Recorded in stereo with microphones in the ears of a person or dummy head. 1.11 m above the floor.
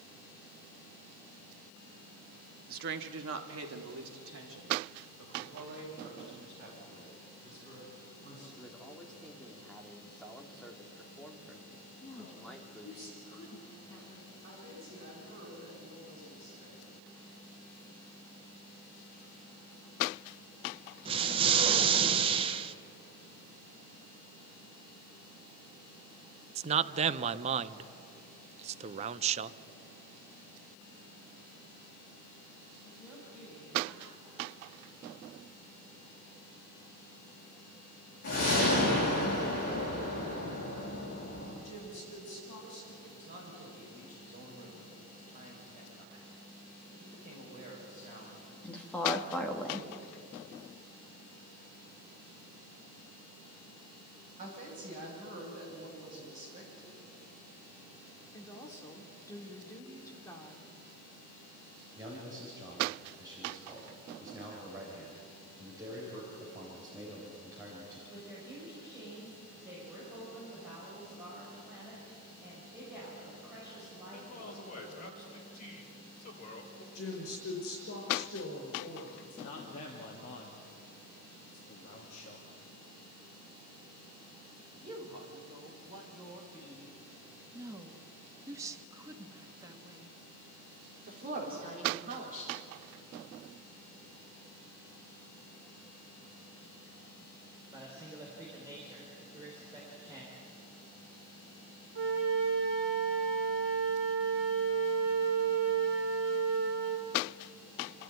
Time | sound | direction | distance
2.7 | a woman speaking | 50° right (ahead or behind) | 1.5 m
8.6 | a man speaking | 5° left (ahead or behind) | 2.5 m
12.0 | a woman speaking | 20° left (ahead or behind) | 9.5 m
14.4 | a woman speaking | 50° right (ahead or behind) | 8.5 m
21.1 | an explosion | 30° right (ahead or behind) | 1.1 m
26.6 | a man speaking | 35° right (ahead or behind) | 0.7 m
32.8 | a woman speaking | 5° right (ahead or behind) | 5 m
38.2 | a whoosh | 50° left (ahead or behind) | 5.5 m
41.6 | a woman speaking | 40° left (ahead or behind) | 8 m
43.0 | a man speaking | 40° right (ahead or behind) | 6 m
48.6 | a woman speaking | 5° left (ahead or behind) | 2 m
54.4 | a woman speaking | 40° right (ahead or behind) | 7 m
58.3 | a woman speaking | 15° left (ahead or behind) | 3 m
62.0 | a man speaking | 20° right (ahead or behind) | 4 m
68.1 | a woman speaking | 10° right (ahead or behind) | 6 m
74.1 | a man speaking | 45° left (ahead or behind) | 4.5 m
77.0 | a woman speaking | 65° left (ahead or behind) | 5 m
79.3 | a man speaking | 40° left (ahead or behind) | 2.5 m
84.8 | a man speaking | 25° right (ahead or behind) | 4 m
87.5 | a woman speaking | 15° right (ahead or behind) | 1.9 m
91.1 | a woman speaking | 45° right (ahead or behind) | 3.5 m
97.7 | a man speaking | 20° right (ahead or behind) | 3 m
102.0 | a flute | 70° right (ahead or behind) | 4.5 m